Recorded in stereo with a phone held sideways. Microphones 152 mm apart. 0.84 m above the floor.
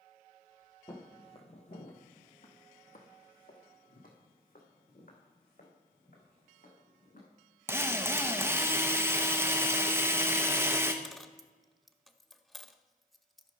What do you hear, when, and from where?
0.9 s footsteps: 30° left (ahead or behind), 1.3 m; by 7.2 s 70° left (ahead or behind), 4 m
7.7 s a drill: 15° right (ahead or behind), 0.9 m
11.0 s a dropped coin: centre (ahead or behind), 0.6 m